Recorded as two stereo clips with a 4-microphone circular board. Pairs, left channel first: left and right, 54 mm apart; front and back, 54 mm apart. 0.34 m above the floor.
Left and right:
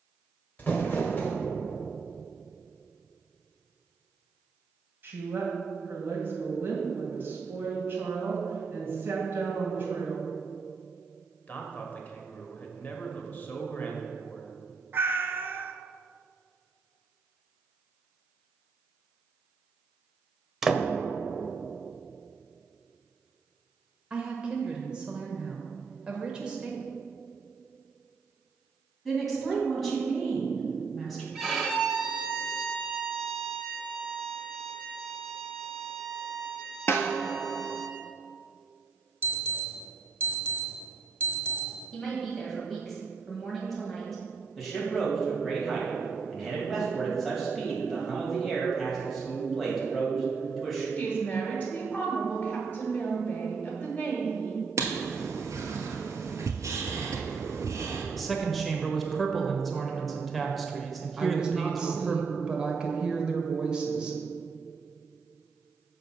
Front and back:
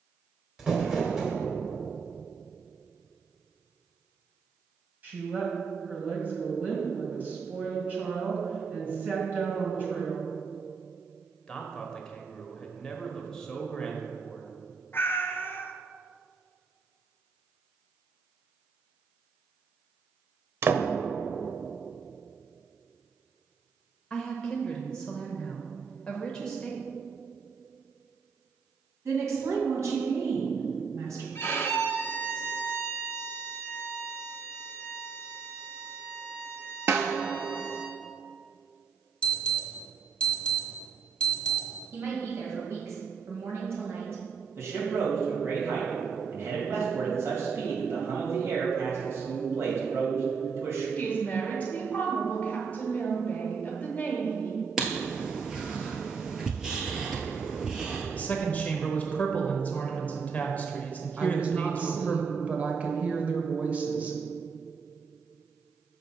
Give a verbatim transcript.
She let her legs go limp like a spoiled child and sat down on the trail. Dot thought the kangaroo had never looked so grand before. I have kindred in Salerno, of rich estate. Then explain what you mean, Master. He might be there for weeks, from morning till night. The ship rose to a great height and headed westward at such speed that the hum of the air past its smooth plates rose to a shriek. He is married to the Honorable Captain Merrowbait of the Navy. The second chamber was purple in its ornaments and tapestries, and here I the did not maids were see, purple. But I could hear their voices.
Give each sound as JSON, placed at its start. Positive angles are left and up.
{"t": 0.6, "sound": "crumpling", "azimuth_deg": 110, "distance_m": 1.6}
{"t": 5.0, "sound": "a woman speaking", "azimuth_deg": -130, "distance_m": 2.0}
{"t": 11.5, "sound": "a man speaking", "azimuth_deg": 70, "distance_m": 1.1}
{"t": 14.9, "sound": "a cat meowing", "azimuth_deg": -45, "distance_m": 0.6}
{"t": 20.6, "sound": "a door slam", "azimuth_deg": -170, "distance_m": 0.6}
{"t": 24.1, "sound": "a woman speaking", "azimuth_deg": -50, "distance_m": 0.9}
{"t": 29.1, "sound": "a woman speaking", "azimuth_deg": 175, "distance_m": 2.5}
{"t": 31.4, "sound": "a violin", "azimuth_deg": -10, "distance_m": 1.3}
{"t": 36.9, "sound": "a snare drum", "azimuth_deg": 135, "distance_m": 1.2}
{"t": 39.2, "sound": "an alarm", "azimuth_deg": -65, "distance_m": 1.1}
{"t": 41.9, "sound": "a woman speaking", "azimuth_deg": 175, "distance_m": 1.7}
{"t": 44.6, "sound": "a man speaking", "azimuth_deg": 175, "distance_m": 2.5}
{"t": 51.0, "sound": "a woman speaking", "azimuth_deg": 45, "distance_m": 1.3}
{"t": 54.8, "sound": "writing", "azimuth_deg": -100, "distance_m": 1.4}
{"t": 58.1, "sound": "a man speaking", "azimuth_deg": 0, "distance_m": 1.0}
{"t": 61.2, "sound": "a woman speaking", "azimuth_deg": -145, "distance_m": 1.1}